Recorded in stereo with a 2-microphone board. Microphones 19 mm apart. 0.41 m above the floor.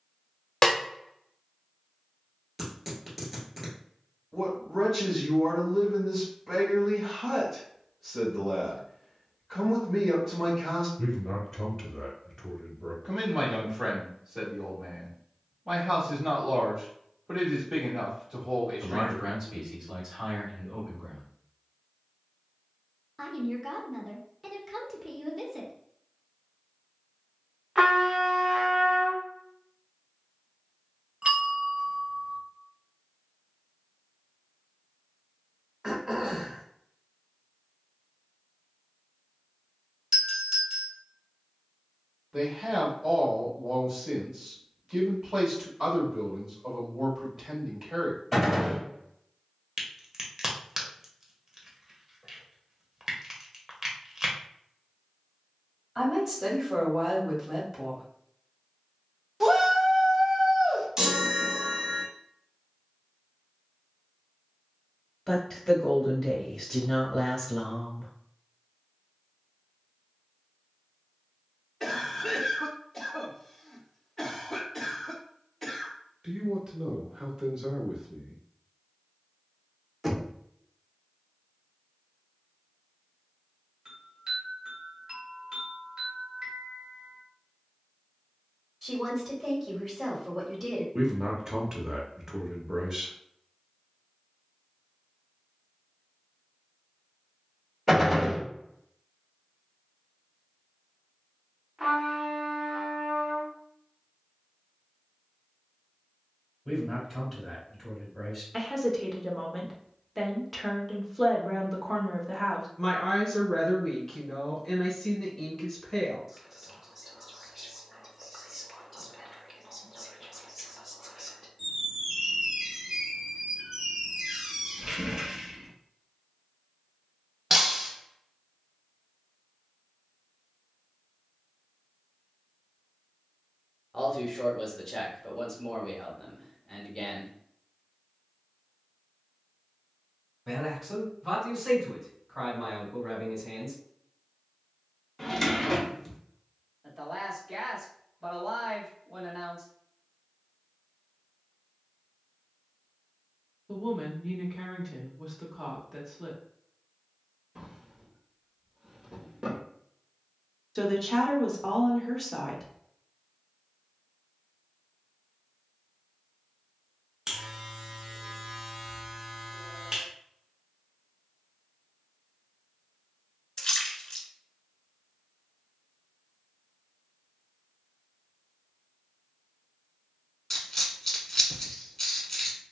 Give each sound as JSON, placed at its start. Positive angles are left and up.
{"t": 0.6, "sound": "a snare drum", "side_deg": 20, "distance_m": 0.7}
{"t": 2.6, "sound": "tearing paper", "side_deg": -10, "distance_m": 1.3}
{"t": 4.3, "sound": "a man speaking", "side_deg": 10, "distance_m": 1.6}
{"t": 11.0, "sound": "a man speaking", "side_deg": 25, "distance_m": 1.1}
{"t": 13.0, "sound": "a man speaking", "side_deg": -30, "distance_m": 1.3}
{"t": 18.8, "sound": "a man speaking", "side_deg": -20, "distance_m": 2.0}
{"t": 23.2, "sound": "a woman speaking", "side_deg": -10, "distance_m": 0.8}
{"t": 27.8, "sound": "a trumpet", "side_deg": -40, "distance_m": 1.8}
{"t": 31.2, "sound": "a bell", "side_deg": -65, "distance_m": 0.7}
{"t": 35.8, "sound": "throat clearing", "side_deg": -35, "distance_m": 1.0}
{"t": 40.1, "sound": "a doorbell", "side_deg": -25, "distance_m": 1.7}
{"t": 42.3, "sound": "a man speaking", "side_deg": -35, "distance_m": 1.7}
{"t": 48.3, "sound": "a gunshot", "side_deg": -5, "distance_m": 1.8}
{"t": 49.8, "sound": "a crack", "side_deg": -30, "distance_m": 0.7}
{"t": 56.0, "sound": "a woman speaking", "side_deg": -20, "distance_m": 1.9}
{"t": 59.4, "sound": "a shout", "side_deg": -20, "distance_m": 1.0}
{"t": 61.0, "sound": "a chime", "side_deg": -45, "distance_m": 1.1}
{"t": 65.3, "sound": "a woman speaking", "side_deg": 10, "distance_m": 1.0}
{"t": 71.8, "sound": "a cough", "side_deg": 10, "distance_m": 0.8}
{"t": 76.2, "sound": "a man speaking", "side_deg": -35, "distance_m": 1.0}
{"t": 80.0, "sound": "knocking", "side_deg": -10, "distance_m": 0.6}
{"t": 83.8, "sound": "a chime", "side_deg": -35, "distance_m": 1.6}
{"t": 88.8, "sound": "a woman speaking", "side_deg": -10, "distance_m": 2.0}
{"t": 90.9, "sound": "a man speaking", "side_deg": -35, "distance_m": 0.9}
{"t": 97.9, "sound": "a gunshot", "side_deg": -10, "distance_m": 1.5}
{"t": 101.8, "sound": "a trumpet", "side_deg": -30, "distance_m": 1.8}
{"t": 106.7, "sound": "a man speaking", "side_deg": -5, "distance_m": 1.8}
{"t": 108.5, "sound": "a woman speaking", "side_deg": -5, "distance_m": 0.7}
{"t": 112.8, "sound": "a woman speaking", "side_deg": 25, "distance_m": 1.2}
{"t": 116.3, "sound": "whispering", "side_deg": -20, "distance_m": 0.8}
{"t": 121.6, "sound": "a squeak", "side_deg": -35, "distance_m": 1.5}
{"t": 127.5, "sound": "breaking glass", "side_deg": -15, "distance_m": 0.8}
{"t": 133.9, "sound": "a man speaking", "side_deg": 25, "distance_m": 0.8}
{"t": 140.5, "sound": "a man speaking", "side_deg": -10, "distance_m": 2.0}
{"t": 145.2, "sound": "a drawer", "side_deg": 15, "distance_m": 0.7}
{"t": 146.8, "sound": "a woman speaking", "side_deg": -20, "distance_m": 1.7}
{"t": 153.7, "sound": "a woman speaking", "side_deg": -15, "distance_m": 0.9}
{"t": 157.6, "sound": "a drawer", "side_deg": -50, "distance_m": 0.9}
{"t": 160.8, "sound": "a woman speaking", "side_deg": 10, "distance_m": 0.8}
{"t": 167.3, "sound": "a buzzer", "side_deg": -40, "distance_m": 0.8}
{"t": 173.6, "sound": "a splash", "side_deg": 40, "distance_m": 0.8}
{"t": 180.5, "sound": "a dropped coin", "side_deg": 20, "distance_m": 0.8}